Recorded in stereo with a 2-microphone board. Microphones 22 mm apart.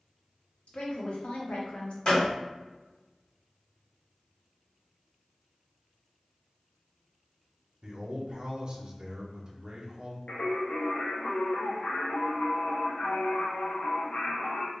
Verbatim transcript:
Sprinkle with fine breadcrumbs. The old palace is there with the great hall.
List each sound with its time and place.
0.7 s a woman speaking: 70° left (ahead or behind), 0.8 m
2.0 s a gunshot: 40° left (ahead or behind), 1.5 m
7.8 s a man speaking: 45° right (ahead or behind), 0.5 m
10.3 s singing: 70° left (ahead or behind), 0.6 m